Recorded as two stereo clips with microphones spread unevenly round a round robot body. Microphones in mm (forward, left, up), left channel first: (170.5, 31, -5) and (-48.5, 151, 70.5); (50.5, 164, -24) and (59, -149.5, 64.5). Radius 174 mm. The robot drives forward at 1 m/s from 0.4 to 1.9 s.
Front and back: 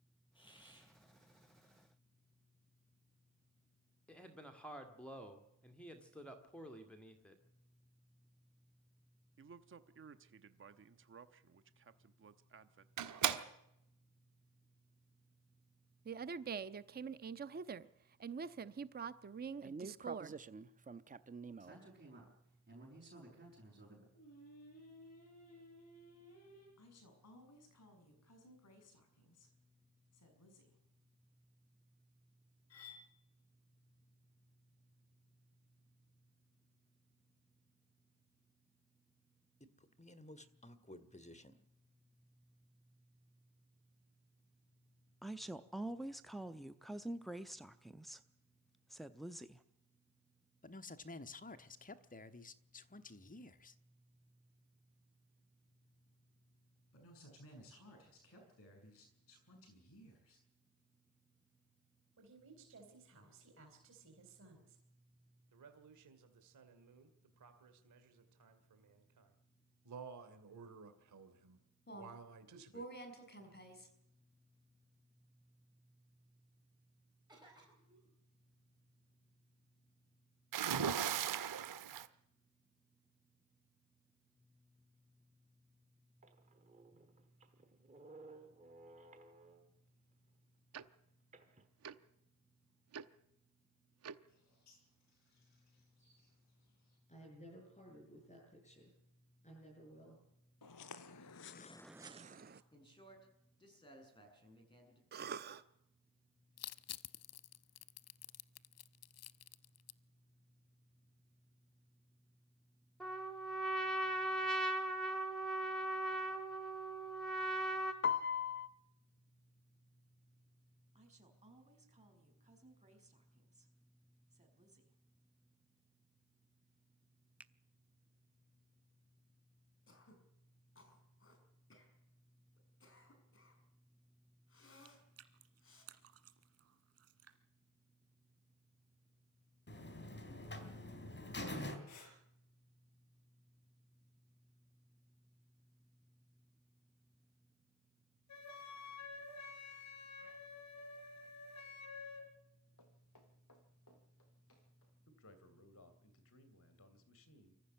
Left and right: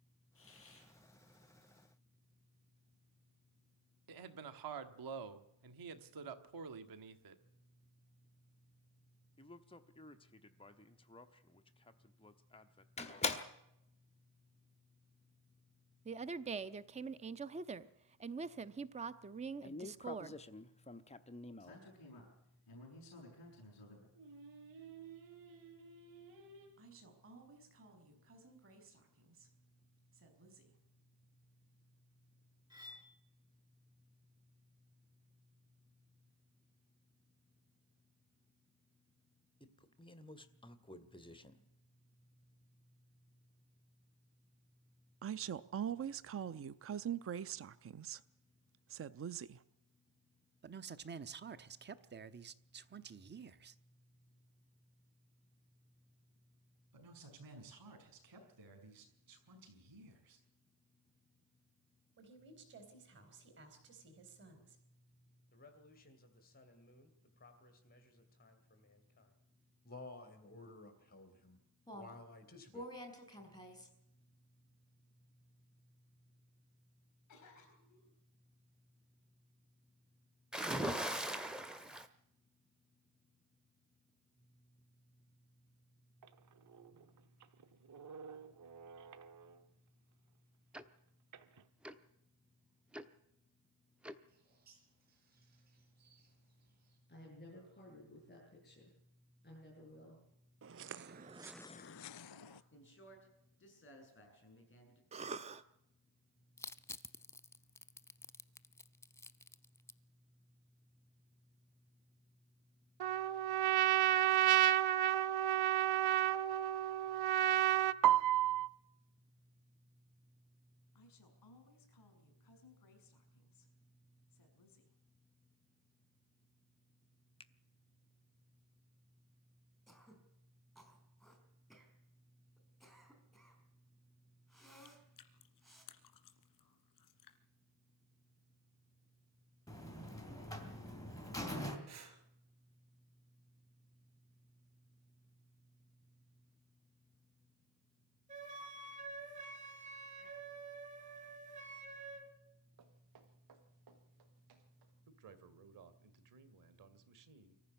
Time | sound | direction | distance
0.3 | a hiss | 45° left | 8 m
4.1 | a man speaking | 100° right | 1.8 m
9.4 | a man speaking | 120° left | 1.0 m
13.0 | a door slam | 150° left | 1.5 m
16.1 | a woman speaking | 170° right | 0.7 m
19.6 | a man speaking | 85° left | 0.8 m
21.6 | a man speaking | 100° left | 6 m
24.1 | singing | 70° right | 7.5 m
26.8 | a woman speaking | 35° right | 5.5 m
32.7 | cutlery clinking | 10° right | 5 m
39.6 | a man speaking | 25° left | 1.8 m
45.2 | a woman speaking | 70° right | 0.6 m
50.6 | a man speaking | 25° right | 1.1 m
56.9 | a man speaking | 65° right | 6.5 m
62.2 | a woman speaking | 150° right | 4.5 m
65.5 | a man speaking | 150° left | 2 m
69.8 | a man speaking | 145° left | 3 m
71.9 | a woman speaking | 15° left | 5.5 m
77.3 | a cough | 75° left | 4.5 m
80.5 | a splash | straight behind | 0.7 m
86.2 | a squeak | 135° right | 1.1 m
90.7 | ticking | 165° left | 0.8 m
94.3 | a bird | 30° right | 8 m
97.1 | a woman speaking | 35° left | 7.5 m
100.6 | footsteps | 55° right | 1.1 m
102.7 | a man speaking | 40° left | 7.5 m
105.1 | a cough | 170° right | 0.6 m
106.6 | crushing | straight ahead | 0.6 m
113.0 | a trumpet | 115° right | 0.6 m
118.0 | a piano | 55° right | 0.7 m
121.0 | a woman speaking | 85° left | 5.5 m
127.4 | a finger snap | 50° left | 0.8 m
129.9 | throat clearing | 5° left | 4.5 m
134.8 | chewing | 130° left | 1.6 m
139.7 | a buzzer | 15° left | 3 m
141.9 | breathing | 50° right | 3.5 m
148.3 | a flute | 20° right | 4.5 m
152.8 | footsteps | 60° right | 3 m
155.1 | a man speaking | 60° right | 2.5 m